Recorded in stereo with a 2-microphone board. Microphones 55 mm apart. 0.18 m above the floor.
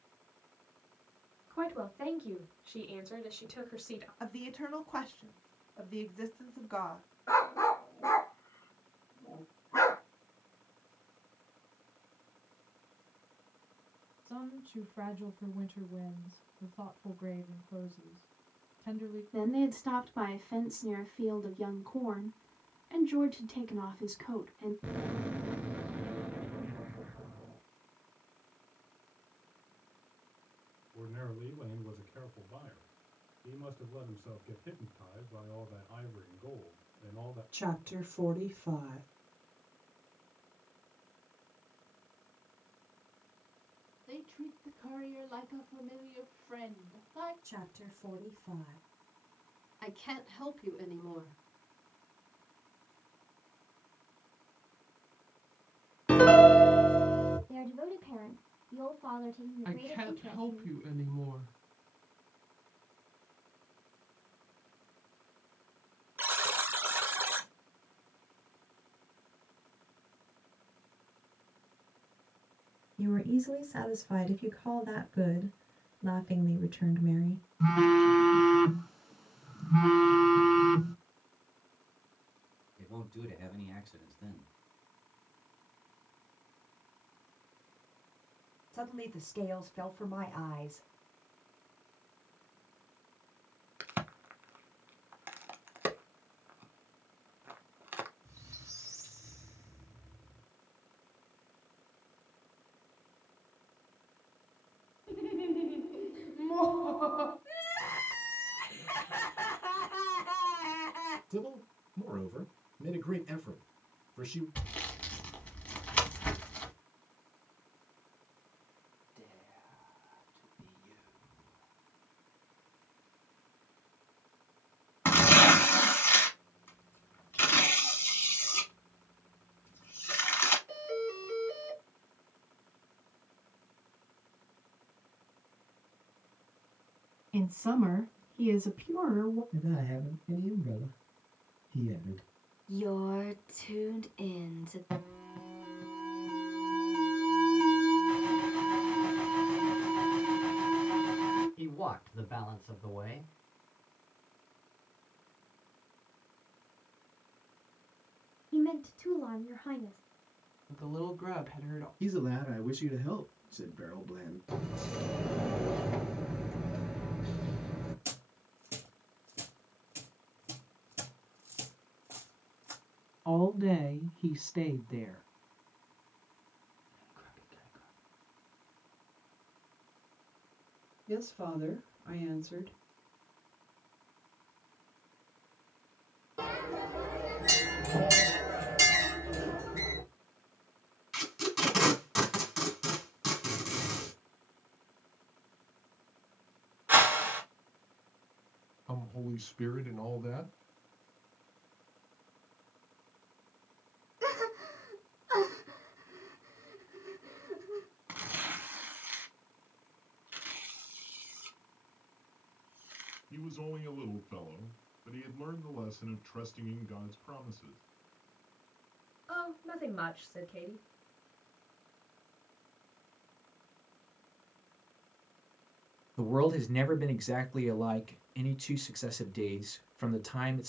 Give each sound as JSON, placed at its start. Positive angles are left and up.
{"t": 1.5, "sound": "a woman speaking", "side_deg": -35, "distance_m": 1.7}
{"t": 4.2, "sound": "a woman speaking", "side_deg": 15, "distance_m": 1.1}
{"t": 7.3, "sound": "a dog barking", "side_deg": 65, "distance_m": 0.7}
{"t": 14.2, "sound": "a woman speaking", "side_deg": -30, "distance_m": 1.3}
{"t": 19.3, "sound": "a woman speaking", "side_deg": -5, "distance_m": 1.3}
{"t": 24.8, "sound": "an explosion", "side_deg": -25, "distance_m": 0.7}
{"t": 30.9, "sound": "a man speaking", "side_deg": -40, "distance_m": 2.0}
{"t": 37.5, "sound": "a woman speaking", "side_deg": -35, "distance_m": 1.8}
{"t": 44.1, "sound": "a woman speaking", "side_deg": -15, "distance_m": 1.4}
{"t": 47.4, "sound": "a woman speaking", "side_deg": -60, "distance_m": 2.5}
{"t": 49.8, "sound": "a woman speaking", "side_deg": 10, "distance_m": 1.2}
{"t": 56.1, "sound": "a piano", "side_deg": 25, "distance_m": 0.7}
{"t": 57.5, "sound": "a woman speaking", "side_deg": -20, "distance_m": 1.4}
{"t": 59.6, "sound": "a woman speaking", "side_deg": -20, "distance_m": 1.0}
{"t": 66.2, "sound": "a buzzer", "side_deg": -40, "distance_m": 0.7}
{"t": 73.0, "sound": "a woman speaking", "side_deg": -25, "distance_m": 2.5}
{"t": 77.6, "sound": "a phone buzzing", "side_deg": 0, "distance_m": 0.5}
{"t": 82.8, "sound": "a man speaking", "side_deg": 5, "distance_m": 1.6}
{"t": 88.7, "sound": "a woman speaking", "side_deg": 10, "distance_m": 1.4}
{"t": 93.8, "sound": "a crack", "side_deg": -35, "distance_m": 0.6}
{"t": 98.2, "sound": "a squeak", "side_deg": -60, "distance_m": 2.0}
{"t": 105.1, "sound": "laughter", "side_deg": 25, "distance_m": 1.2}
{"t": 107.5, "sound": "crying", "side_deg": 45, "distance_m": 1.0}
{"t": 111.3, "sound": "a man speaking", "side_deg": -15, "distance_m": 1.8}
{"t": 114.5, "sound": "sawing", "side_deg": 25, "distance_m": 0.9}
{"t": 119.2, "sound": "whispering", "side_deg": -30, "distance_m": 1.7}
{"t": 125.0, "sound": "tearing paper", "side_deg": 40, "distance_m": 1.6}
{"t": 130.7, "sound": "a doorbell", "side_deg": -50, "distance_m": 2.5}
{"t": 137.3, "sound": "a woman speaking", "side_deg": -35, "distance_m": 1.1}
{"t": 139.5, "sound": "a man speaking", "side_deg": -60, "distance_m": 2.5}
{"t": 142.7, "sound": "a woman speaking", "side_deg": 25, "distance_m": 1.2}
{"t": 144.9, "sound": "an alarm", "side_deg": -20, "distance_m": 0.8}
{"t": 151.6, "sound": "a man speaking", "side_deg": 30, "distance_m": 1.7}
{"t": 158.5, "sound": "a woman speaking", "side_deg": 30, "distance_m": 1.3}
{"t": 160.7, "sound": "a woman speaking", "side_deg": 10, "distance_m": 1.4}
{"t": 162.0, "sound": "a man speaking", "side_deg": -25, "distance_m": 1.6}
{"t": 164.5, "sound": "a sliding door", "side_deg": -10, "distance_m": 0.7}
{"t": 168.1, "sound": "a dropped coin", "side_deg": -50, "distance_m": 1.2}
{"t": 173.2, "sound": "a woman speaking", "side_deg": -15, "distance_m": 1.1}
{"t": 176.9, "sound": "whispering", "side_deg": -30, "distance_m": 1.8}
{"t": 181.1, "sound": "a woman speaking", "side_deg": -50, "distance_m": 2.5}
{"t": 186.4, "sound": "a bell", "side_deg": -75, "distance_m": 1.5}
{"t": 191.1, "sound": "tape being pulled", "side_deg": -5, "distance_m": 2.0}
{"t": 196.9, "sound": "a whoosh", "side_deg": -35, "distance_m": 1.3}
{"t": 198.9, "sound": "a man speaking", "side_deg": 5, "distance_m": 1.1}
{"t": 204.2, "sound": "a gasp", "side_deg": -65, "distance_m": 0.7}
{"t": 208.1, "sound": "tearing paper", "side_deg": -35, "distance_m": 0.6}
{"t": 213.3, "sound": "a man speaking", "side_deg": 15, "distance_m": 2.0}
{"t": 219.3, "sound": "a woman speaking", "side_deg": 0, "distance_m": 1.9}
{"t": 226.2, "sound": "a man speaking", "side_deg": 5, "distance_m": 1.0}